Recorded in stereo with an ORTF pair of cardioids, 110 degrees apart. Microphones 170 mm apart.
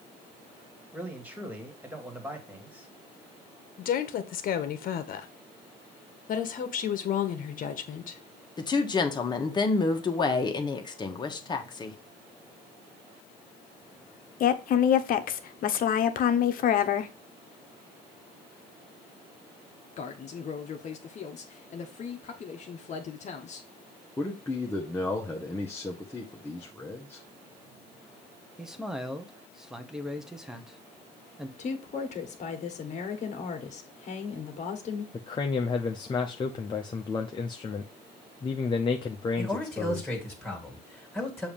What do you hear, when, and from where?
0.9 s a man speaking: 10° right, 2.0 m
3.8 s a woman speaking: 60° left, 1.1 m
6.3 s a woman speaking: 55° left, 1.3 m
8.6 s a woman speaking: 25° left, 1.3 m
14.4 s a woman speaking: 60° left, 0.9 m
20.0 s a man speaking: 45° left, 0.9 m
24.2 s a man speaking: 10° left, 1.2 m
28.6 s a man speaking: 5° right, 1.1 m
31.6 s a woman speaking: 45° left, 1.7 m
35.1 s a man speaking: 25° left, 0.7 m
39.4 s a man speaking: 5° left, 2.5 m